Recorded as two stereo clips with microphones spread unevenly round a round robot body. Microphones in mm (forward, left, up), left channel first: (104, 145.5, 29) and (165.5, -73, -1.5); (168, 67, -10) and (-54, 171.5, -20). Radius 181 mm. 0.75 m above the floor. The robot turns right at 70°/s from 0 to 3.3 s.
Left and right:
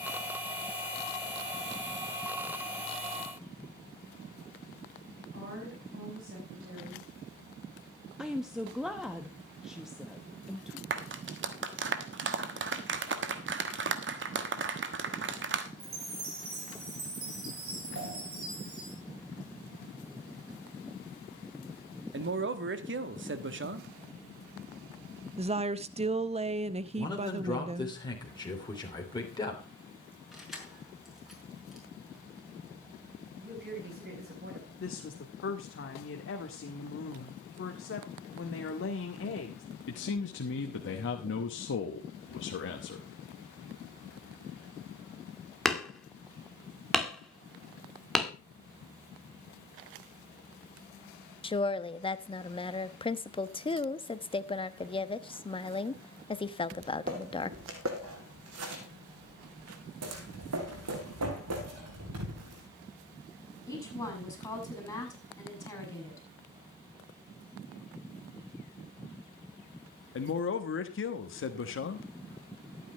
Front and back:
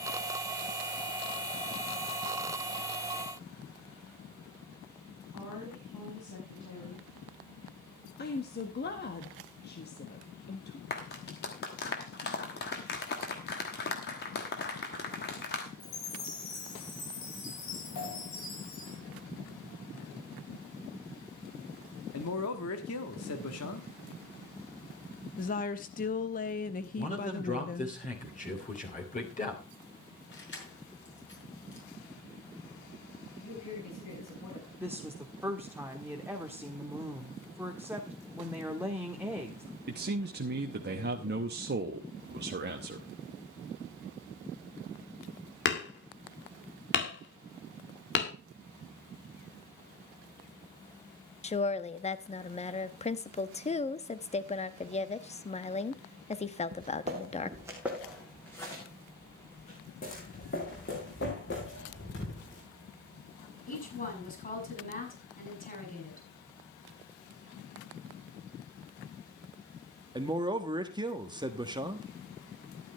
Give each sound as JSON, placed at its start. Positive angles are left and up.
{"t": 5.3, "sound": "a woman speaking", "azimuth_deg": -45, "distance_m": 6.0}
{"t": 8.2, "sound": "a woman speaking", "azimuth_deg": 5, "distance_m": 1.4}
{"t": 10.9, "sound": "a clap", "azimuth_deg": -80, "distance_m": 1.2}
{"t": 15.8, "sound": "a chime", "azimuth_deg": -60, "distance_m": 5.0}
{"t": 17.9, "sound": "a pop", "azimuth_deg": -45, "distance_m": 6.5}
{"t": 22.1, "sound": "a man speaking", "azimuth_deg": -60, "distance_m": 1.3}
{"t": 25.4, "sound": "a woman speaking", "azimuth_deg": -60, "distance_m": 0.7}
{"t": 27.0, "sound": "a man speaking", "azimuth_deg": 30, "distance_m": 3.0}
{"t": 30.3, "sound": "keys jangling", "azimuth_deg": 15, "distance_m": 6.0}
{"t": 33.4, "sound": "a man speaking", "azimuth_deg": -30, "distance_m": 6.0}
{"t": 34.8, "sound": "a woman speaking", "azimuth_deg": 75, "distance_m": 1.7}
{"t": 39.9, "sound": "a man speaking", "azimuth_deg": 130, "distance_m": 1.0}
{"t": 45.6, "sound": "hammering", "azimuth_deg": 15, "distance_m": 2.5}
{"t": 51.4, "sound": "a woman speaking", "azimuth_deg": 35, "distance_m": 1.1}
{"t": 56.7, "sound": "footsteps", "azimuth_deg": -150, "distance_m": 1.3}
{"t": 63.7, "sound": "a woman speaking", "azimuth_deg": 25, "distance_m": 8.5}
{"t": 70.2, "sound": "a man speaking", "azimuth_deg": 90, "distance_m": 1.4}